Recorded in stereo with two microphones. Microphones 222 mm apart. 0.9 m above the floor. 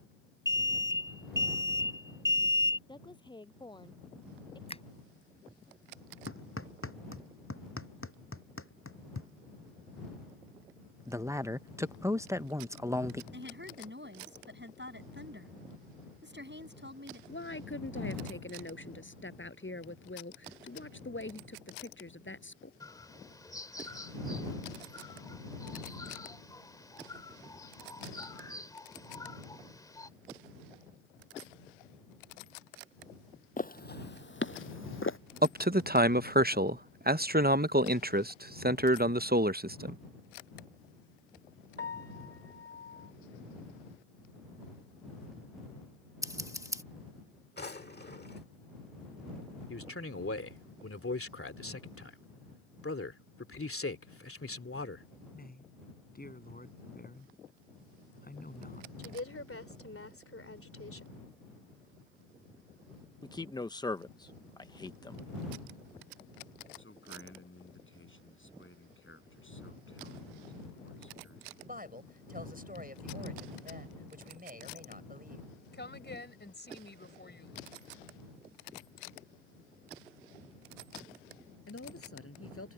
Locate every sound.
0.5 s an alarm: 15° right (ahead or behind)
2.9 s a woman speaking: 20° left (ahead or behind)
4.7 s a finger snap: 25° left (ahead or behind)
6.3 s hammering: 70° left (ahead or behind)
11.1 s a man speaking: 15° right (ahead or behind)
13.3 s a woman speaking: 55° right (ahead or behind)
17.3 s a woman speaking: 60° left (ahead or behind)
22.8 s a bird: 15° left (ahead or behind)
33.6 s footsteps: 40° left (ahead or behind); by 35.2 s 70° left (ahead or behind)
35.4 s a man speaking: 45° right (ahead or behind)
41.8 s a piano: 50° left (ahead or behind)
46.2 s scissors: 15° right (ahead or behind)
47.6 s a drawer: 50° left (ahead or behind)
49.7 s a man speaking: 80° left
55.3 s a man speaking: 45° left (ahead or behind)
59.0 s a woman speaking: 75° left (ahead or behind)
63.2 s a man speaking: 20° left (ahead or behind)
66.8 s a man speaking: 65° left (ahead or behind)
71.6 s a woman speaking: 40° right (ahead or behind)
75.7 s a woman speaking: 50° left (ahead or behind)
81.7 s a man speaking: 85° left